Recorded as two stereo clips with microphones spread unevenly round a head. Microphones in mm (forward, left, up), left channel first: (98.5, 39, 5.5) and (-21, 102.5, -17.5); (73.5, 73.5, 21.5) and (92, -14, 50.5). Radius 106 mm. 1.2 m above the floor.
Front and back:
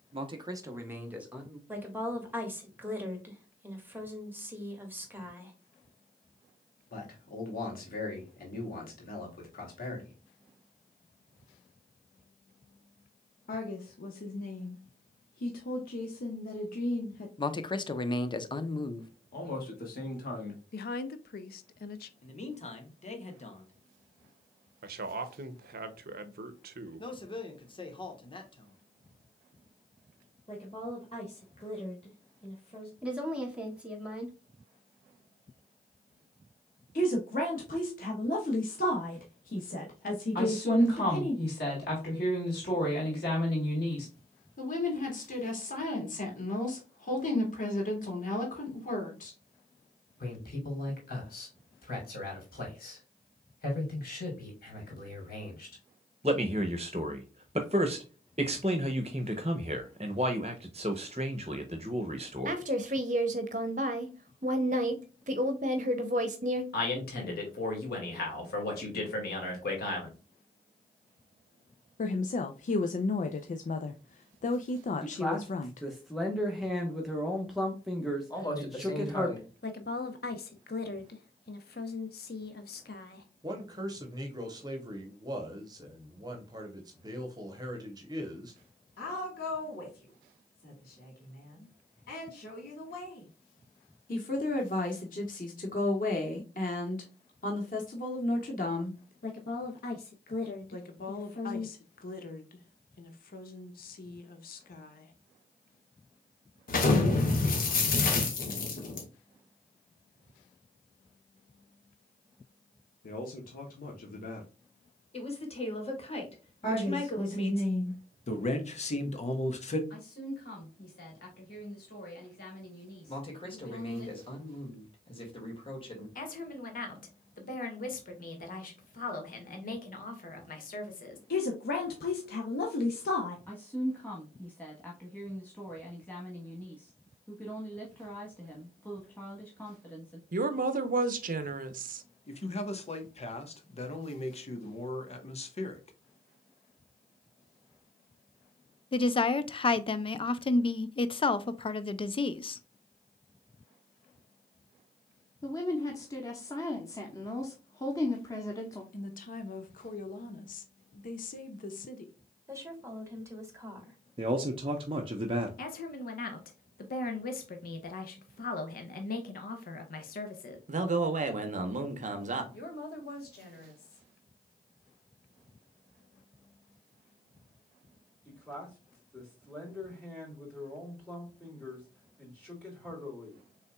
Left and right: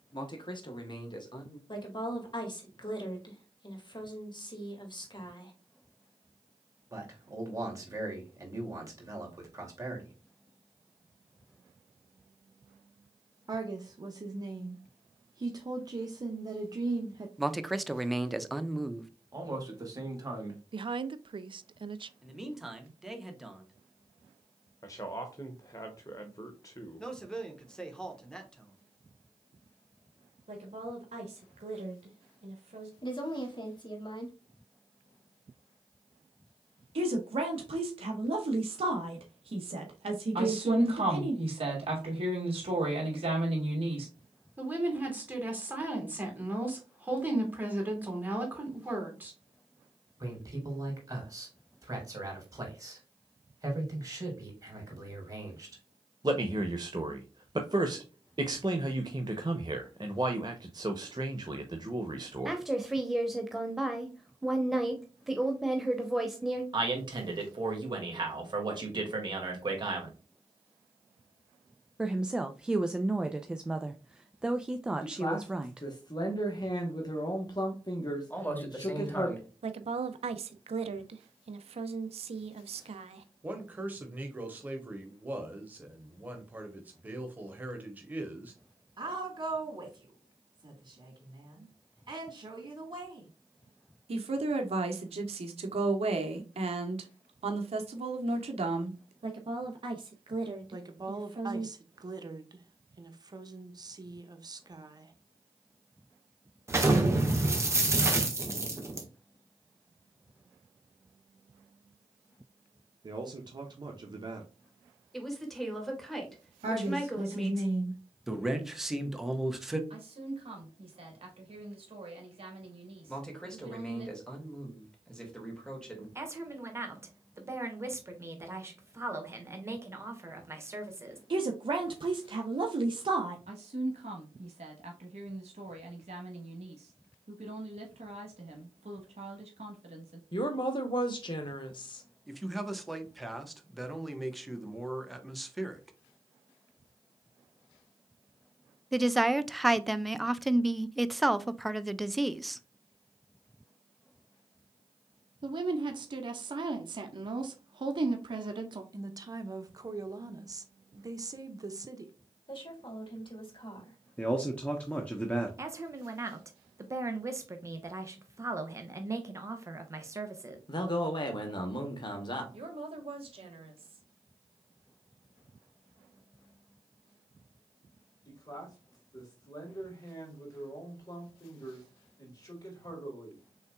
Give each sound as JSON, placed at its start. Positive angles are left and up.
{"t": 0.1, "sound": "a man speaking", "azimuth_deg": 120, "distance_m": 0.8}
{"t": 1.7, "sound": "a woman speaking", "azimuth_deg": 80, "distance_m": 2.0}
{"t": 6.9, "sound": "a man speaking", "azimuth_deg": -20, "distance_m": 2.5}
{"t": 13.5, "sound": "a woman speaking", "azimuth_deg": -25, "distance_m": 0.9}
{"t": 17.4, "sound": "a man speaking", "azimuth_deg": 30, "distance_m": 0.7}
{"t": 19.3, "sound": "a man speaking", "azimuth_deg": -25, "distance_m": 2.0}
{"t": 20.7, "sound": "a woman speaking", "azimuth_deg": -35, "distance_m": 0.5}
{"t": 22.2, "sound": "a man speaking", "azimuth_deg": 10, "distance_m": 1.5}
{"t": 24.8, "sound": "a man speaking", "azimuth_deg": 165, "distance_m": 0.6}
{"t": 27.0, "sound": "a man speaking", "azimuth_deg": 30, "distance_m": 1.3}
{"t": 30.5, "sound": "a woman speaking", "azimuth_deg": -95, "distance_m": 1.1}
{"t": 33.0, "sound": "a woman speaking", "azimuth_deg": 70, "distance_m": 2.0}
{"t": 37.0, "sound": "a woman speaking", "azimuth_deg": -70, "distance_m": 0.9}
{"t": 40.4, "sound": "a woman speaking", "azimuth_deg": -60, "distance_m": 2.5}
{"t": 44.6, "sound": "a woman speaking", "azimuth_deg": -5, "distance_m": 2.5}
{"t": 50.2, "sound": "a man speaking", "azimuth_deg": -30, "distance_m": 3.0}
{"t": 56.2, "sound": "a man speaking", "azimuth_deg": -145, "distance_m": 0.6}
{"t": 62.5, "sound": "a woman speaking", "azimuth_deg": -170, "distance_m": 0.6}
{"t": 66.7, "sound": "a man speaking", "azimuth_deg": -40, "distance_m": 2.0}
{"t": 72.0, "sound": "a woman speaking", "azimuth_deg": 5, "distance_m": 0.6}
{"t": 75.0, "sound": "a man speaking", "azimuth_deg": 65, "distance_m": 1.0}
{"t": 78.3, "sound": "a man speaking", "azimuth_deg": 35, "distance_m": 2.0}
{"t": 79.6, "sound": "a woman speaking", "azimuth_deg": -75, "distance_m": 0.6}
{"t": 83.4, "sound": "a man speaking", "azimuth_deg": -165, "distance_m": 0.8}
{"t": 89.0, "sound": "a woman speaking", "azimuth_deg": -35, "distance_m": 3.0}
{"t": 94.1, "sound": "a woman speaking", "azimuth_deg": -80, "distance_m": 1.1}
{"t": 99.2, "sound": "a woman speaking", "azimuth_deg": -50, "distance_m": 0.7}
{"t": 100.7, "sound": "a woman speaking", "azimuth_deg": -25, "distance_m": 1.1}
{"t": 106.7, "sound": "an explosion", "azimuth_deg": -15, "distance_m": 1.6}
{"t": 113.0, "sound": "a man speaking", "azimuth_deg": -30, "distance_m": 0.9}
{"t": 115.1, "sound": "a woman speaking", "azimuth_deg": 15, "distance_m": 2.5}
{"t": 116.6, "sound": "a woman speaking", "azimuth_deg": -85, "distance_m": 2.5}
{"t": 118.3, "sound": "a man speaking", "azimuth_deg": 10, "distance_m": 1.3}
{"t": 119.9, "sound": "a woman speaking", "azimuth_deg": -60, "distance_m": 2.5}
{"t": 123.1, "sound": "a man speaking", "azimuth_deg": 25, "distance_m": 2.0}
{"t": 126.2, "sound": "a woman speaking", "azimuth_deg": -10, "distance_m": 1.7}
{"t": 131.3, "sound": "a woman speaking", "azimuth_deg": -40, "distance_m": 0.8}
{"t": 133.5, "sound": "a woman speaking", "azimuth_deg": -110, "distance_m": 1.0}
{"t": 140.3, "sound": "a woman speaking", "azimuth_deg": 140, "distance_m": 0.7}
{"t": 142.3, "sound": "a man speaking", "azimuth_deg": 15, "distance_m": 1.2}
{"t": 148.9, "sound": "a woman speaking", "azimuth_deg": 25, "distance_m": 0.5}
{"t": 155.4, "sound": "a woman speaking", "azimuth_deg": -100, "distance_m": 0.7}
{"t": 158.9, "sound": "a woman speaking", "azimuth_deg": -20, "distance_m": 1.0}
{"t": 162.5, "sound": "a woman speaking", "azimuth_deg": 85, "distance_m": 2.5}
{"t": 164.2, "sound": "a man speaking", "azimuth_deg": 155, "distance_m": 0.5}
{"t": 165.6, "sound": "a woman speaking", "azimuth_deg": -20, "distance_m": 0.7}
{"t": 170.7, "sound": "a man speaking", "azimuth_deg": 130, "distance_m": 0.9}
{"t": 172.5, "sound": "a woman speaking", "azimuth_deg": -60, "distance_m": 1.7}
{"t": 178.2, "sound": "a man speaking", "azimuth_deg": 60, "distance_m": 3.0}